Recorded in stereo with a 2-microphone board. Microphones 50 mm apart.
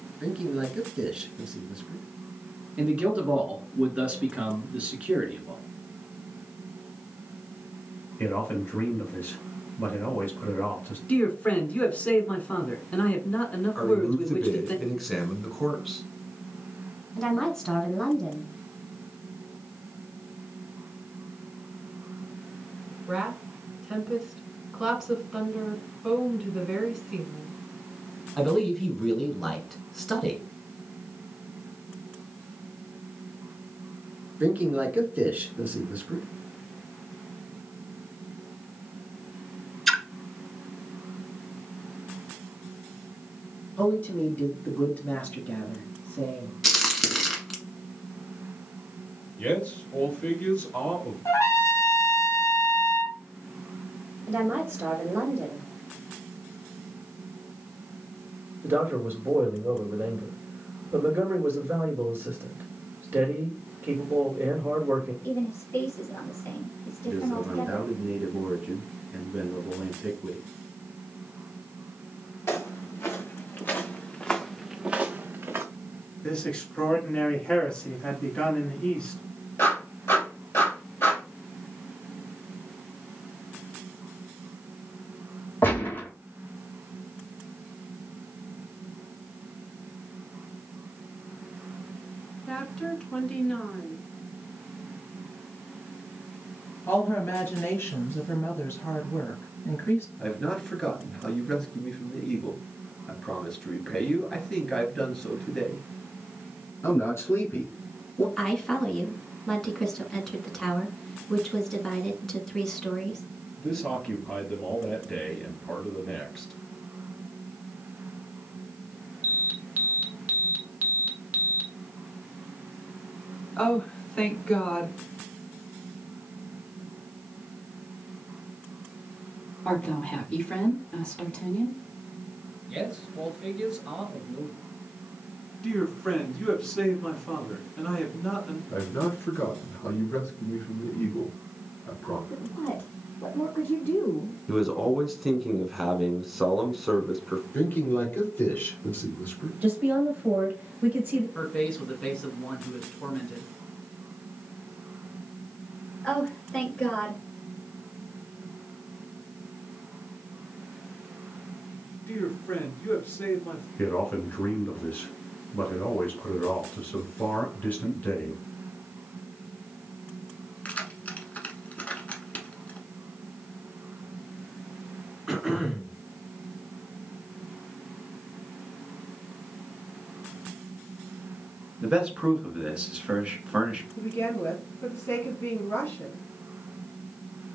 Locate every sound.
0.2 s a man speaking: 15° right (ahead or behind), 1.3 m
2.8 s a man speaking: 25° right (ahead or behind), 1.5 m
8.2 s a man speaking: 45° left (ahead or behind), 2.5 m
11.1 s a man speaking: 30° left (ahead or behind), 1.2 m
13.8 s a man speaking: 5° left (ahead or behind), 1.2 m
17.1 s a woman speaking: 10° left (ahead or behind), 1.3 m
23.1 s a woman speaking: 5° right (ahead or behind), 1.2 m
28.4 s a man speaking: 5° left (ahead or behind), 1.2 m
34.4 s a man speaking: 30° right (ahead or behind), 1.3 m
39.9 s a splash: 5° left (ahead or behind), 0.7 m
43.8 s a man speaking: 30° left (ahead or behind), 1.7 m
46.6 s a crack: centre (ahead or behind), 1.2 m
49.4 s a man speaking: 30° left (ahead or behind), 2.5 m
51.2 s a trumpet: 75° left (ahead or behind), 1.4 m
54.3 s a woman speaking: 40° right (ahead or behind), 2 m
58.6 s a man speaking: 50° right (ahead or behind), 1.9 m
65.2 s a woman speaking: 60° left (ahead or behind), 3.5 m
67.1 s a man speaking: 15° right (ahead or behind), 1.4 m
72.5 s footsteps: 55° left (ahead or behind), 2.0 m; by 75.7 s 60° right (ahead or behind), 1.0 m
76.2 s a man speaking: 15° left (ahead or behind), 1.7 m
79.6 s a clap: 55° left (ahead or behind), 3 m
85.6 s a gunshot: 40° left (ahead or behind), 3 m
92.5 s a woman speaking: 15° left (ahead or behind), 1.3 m
96.9 s a woman speaking: 50° left (ahead or behind), 2.5 m
100.2 s a man speaking: 10° left (ahead or behind), 2 m
106.8 s a man speaking: 55° left (ahead or behind), 2.5 m
108.4 s a woman speaking: 10° left (ahead or behind), 1.5 m
113.6 s a man speaking: 10° left (ahead or behind), 2 m
119.2 s an alarm: 35° right (ahead or behind), 1.0 m
123.6 s a woman speaking: 20° left (ahead or behind), 1.2 m
129.7 s a woman speaking: 25° left (ahead or behind), 2.0 m
132.7 s a man speaking: 15° right (ahead or behind), 1.7 m
135.6 s a man speaking: 15° left (ahead or behind), 1.3 m
138.7 s a man speaking: 55° left (ahead or behind), 3 m
142.3 s a woman speaking: 50° left (ahead or behind), 3.5 m
144.5 s a man speaking: centre (ahead or behind), 1.1 m
147.5 s a man speaking: 35° left (ahead or behind), 3 m
149.6 s a woman speaking: 40° right (ahead or behind), 1.7 m
151.3 s a man speaking: 20° left (ahead or behind), 1.5 m
156.0 s a woman speaking: 20° left (ahead or behind), 2.5 m
162.1 s a man speaking: 45° left (ahead or behind), 1.5 m
163.8 s a man speaking: 35° left (ahead or behind), 1.3 m
170.7 s keys jangling: 30° left (ahead or behind), 0.9 m
175.3 s throat clearing: 5° right (ahead or behind), 1.9 m
181.8 s a man speaking: 20° right (ahead or behind), 1.3 m
184.0 s a woman speaking: 60° left (ahead or behind), 3 m